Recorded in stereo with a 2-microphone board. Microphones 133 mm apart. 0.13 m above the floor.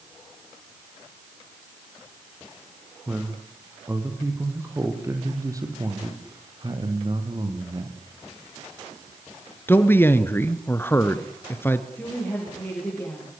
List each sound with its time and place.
3.1 s a man speaking: 10° right (ahead or behind), 5 m; by 8.0 s 40° right (ahead or behind), 4.5 m
9.7 s a man speaking: 15° left (ahead or behind), 1.9 m
11.9 s a woman speaking: 15° left (ahead or behind), 10 m